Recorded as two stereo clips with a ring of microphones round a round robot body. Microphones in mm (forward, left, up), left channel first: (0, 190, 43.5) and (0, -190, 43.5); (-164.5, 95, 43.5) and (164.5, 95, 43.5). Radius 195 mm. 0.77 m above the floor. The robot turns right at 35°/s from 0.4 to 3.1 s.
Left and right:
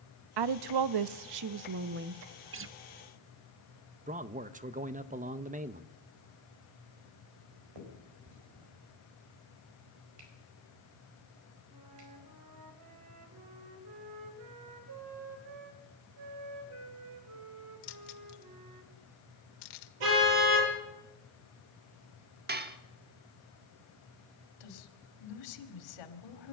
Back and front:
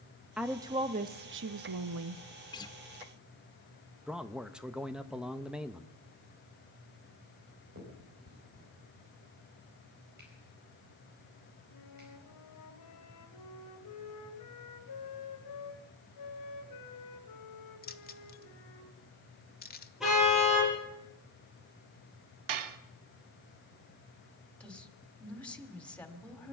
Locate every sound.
0.4 s a woman speaking: 85° right, 0.7 m; by 2.2 s 25° right, 0.7 m
2.5 s a guitar: 115° right, 0.8 m; by 2.8 s 105° right, 0.8 m
4.1 s a man speaking: 80° right, 0.8 m
7.8 s a finger snap: 65° right, 5 m
11.7 s a flute: 135° right, 2.5 m
17.8 s keys jangling: 115° left, 1.6 m
20.0 s a car horn: 90° right, 9.5 m
22.5 s dishes clattering: 25° right, 1.0 m
24.6 s a woman speaking: 95° left, 3 m